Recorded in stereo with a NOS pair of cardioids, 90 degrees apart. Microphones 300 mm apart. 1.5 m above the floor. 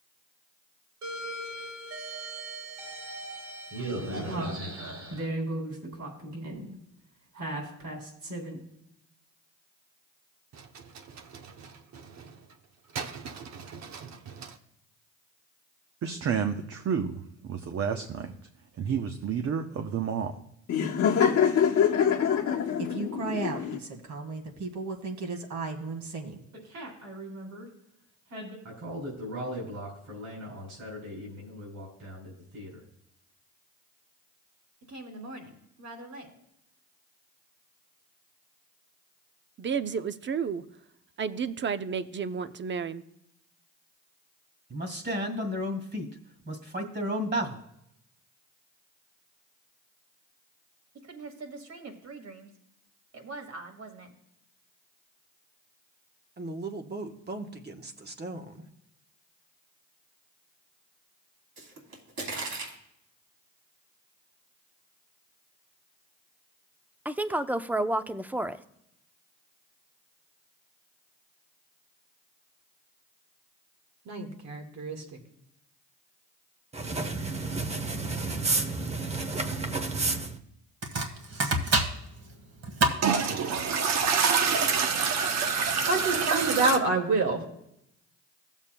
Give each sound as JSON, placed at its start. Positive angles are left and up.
{"t": 1.0, "sound": "a doorbell", "azimuth_deg": -70, "distance_m": 4.0}
{"t": 4.3, "sound": "a woman speaking", "azimuth_deg": -70, "distance_m": 3.5}
{"t": 10.5, "sound": "a rattle", "azimuth_deg": -60, "distance_m": 0.8}
{"t": 16.0, "sound": "a man speaking", "azimuth_deg": -55, "distance_m": 0.8}
{"t": 20.7, "sound": "laughter", "azimuth_deg": 60, "distance_m": 0.9}
{"t": 22.8, "sound": "a woman speaking", "azimuth_deg": -70, "distance_m": 1.9}
{"t": 26.5, "sound": "a woman speaking", "azimuth_deg": -65, "distance_m": 3.0}
{"t": 28.6, "sound": "a man speaking", "azimuth_deg": -70, "distance_m": 4.0}
{"t": 34.8, "sound": "a woman speaking", "azimuth_deg": -65, "distance_m": 3.0}
{"t": 39.6, "sound": "a woman speaking", "azimuth_deg": -40, "distance_m": 0.6}
{"t": 44.7, "sound": "a man speaking", "azimuth_deg": -35, "distance_m": 2.0}
{"t": 51.0, "sound": "a woman speaking", "azimuth_deg": -60, "distance_m": 2.0}
{"t": 56.4, "sound": "a woman speaking", "azimuth_deg": -35, "distance_m": 1.1}
{"t": 61.6, "sound": "a pop", "azimuth_deg": -65, "distance_m": 3.0}
{"t": 67.0, "sound": "a woman speaking", "azimuth_deg": -5, "distance_m": 0.5}
{"t": 74.0, "sound": "a man speaking", "azimuth_deg": -65, "distance_m": 1.7}
{"t": 76.7, "sound": "writing", "azimuth_deg": -20, "distance_m": 0.8}
{"t": 80.8, "sound": "chopping", "azimuth_deg": -55, "distance_m": 1.6}
{"t": 83.0, "sound": "a toilet flushing", "azimuth_deg": -65, "distance_m": 0.9}
{"t": 85.9, "sound": "a woman speaking", "azimuth_deg": -70, "distance_m": 2.0}